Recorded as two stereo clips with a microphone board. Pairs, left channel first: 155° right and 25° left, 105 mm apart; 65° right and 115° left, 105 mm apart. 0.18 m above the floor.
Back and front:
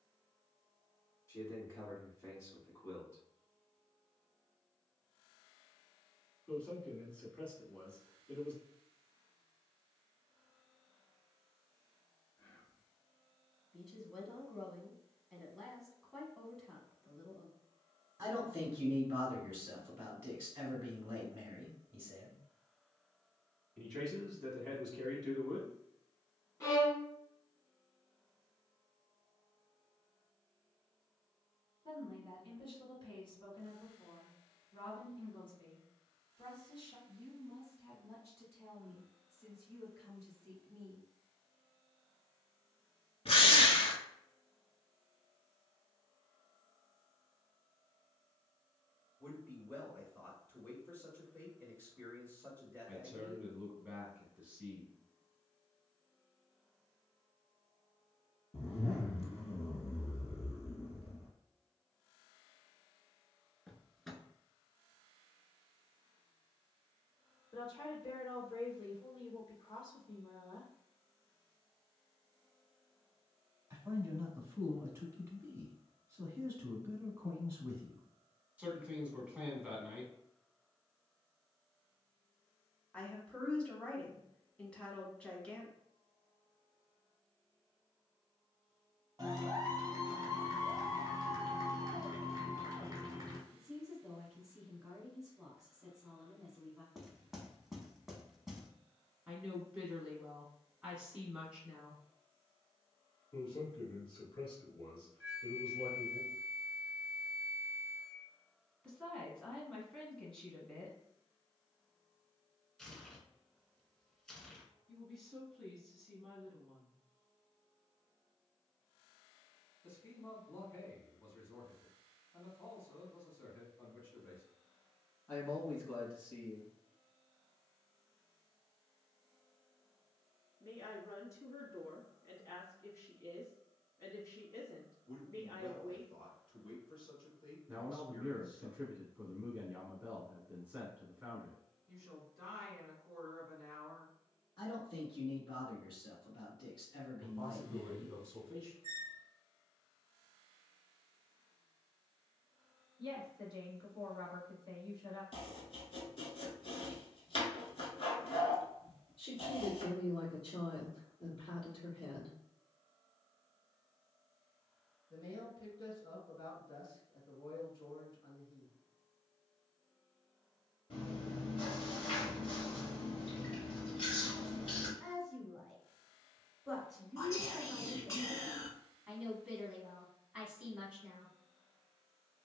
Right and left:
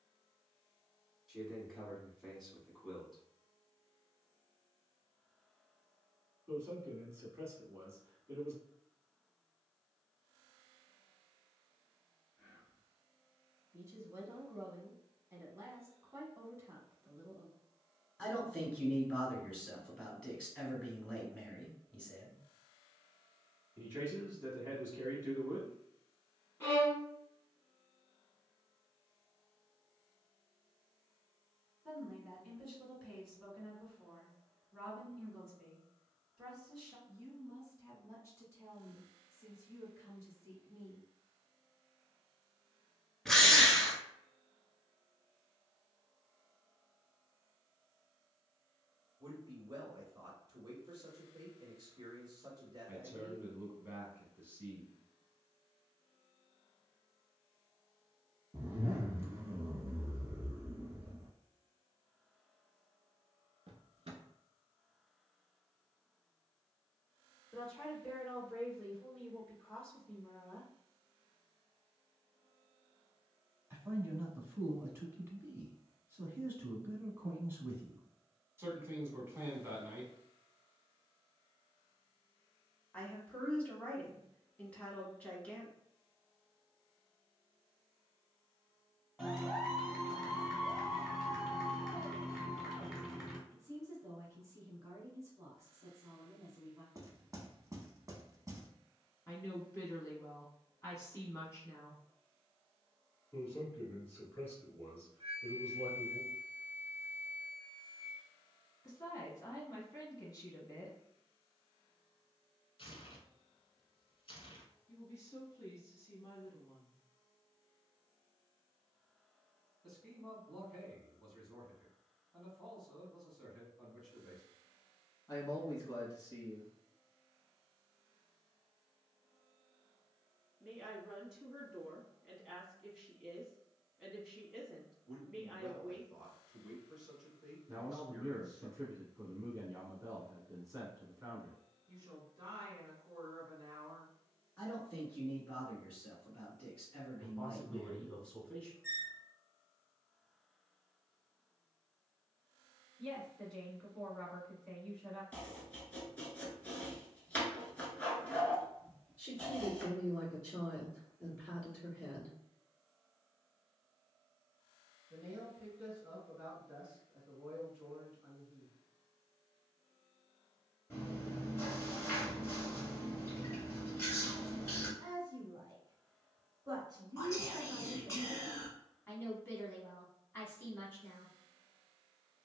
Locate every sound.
1.3 s a man speaking: 165° right, 1.8 m
6.5 s a man speaking: 140° left, 1.1 m
12.4 s whispering: 170° right, 1.8 m
13.7 s a woman speaking: 115° left, 1.0 m
18.2 s a man speaking: 5° left, 1.0 m
23.8 s a man speaking: 130° left, 1.0 m
26.6 s a violin: 125° right, 1.2 m
31.9 s a woman speaking: 155° right, 2.0 m
37.1 s a woman speaking: 115° right, 2.0 m
43.2 s a drill: 155° right, 0.8 m
49.2 s a man speaking: 135° left, 1.2 m
52.9 s a man speaking: 80° left, 1.1 m
58.5 s a zipper: 175° right, 1.5 m
63.7 s a drawer: 115° left, 0.5 m
67.5 s a woman speaking: 145° right, 2.0 m
73.7 s a man speaking: 65° left, 1.3 m
78.6 s a man speaking: 85° left, 1.0 m
82.9 s a woman speaking: 110° right, 1.0 m
89.2 s a clap: 25° left, 1.0 m
93.5 s a woman speaking: 100° left, 1.8 m
97.0 s knocking: 110° left, 0.8 m
99.3 s a woman speaking: 50° right, 1.4 m
103.3 s a man speaking: 140° right, 2.0 m
105.2 s a flute: 105° left, 1.1 m
108.8 s a woman speaking: 85° right, 1.4 m
112.8 s tearing paper: 75° right, 0.8 m
114.9 s a woman speaking: 75° right, 1.6 m
119.8 s a man speaking: 155° right, 1.1 m
125.3 s a man speaking: 100° right, 1.5 m
130.6 s a woman speaking: 170° right, 1.2 m
135.1 s a man speaking: 165° right, 1.6 m
137.7 s a man speaking: 85° left, 1.5 m
141.9 s a woman speaking: 110° left, 1.3 m
144.6 s a man speaking: 140° right, 1.7 m
147.2 s a man speaking: straight ahead, 1.1 m
148.8 s a squeak: 10° left, 0.7 m
153.0 s a woman speaking: 145° right, 1.4 m
155.3 s chopping: 140° right, 1.0 m
159.2 s a woman speaking: 150° right, 1.8 m
165.1 s a man speaking: 175° right, 1.7 m
170.9 s chewing: 135° right, 1.9 m
175.0 s a woman speaking: 110° left, 1.4 m
177.2 s whispering: 115° right, 1.6 m
179.1 s a woman speaking: 40° right, 1.2 m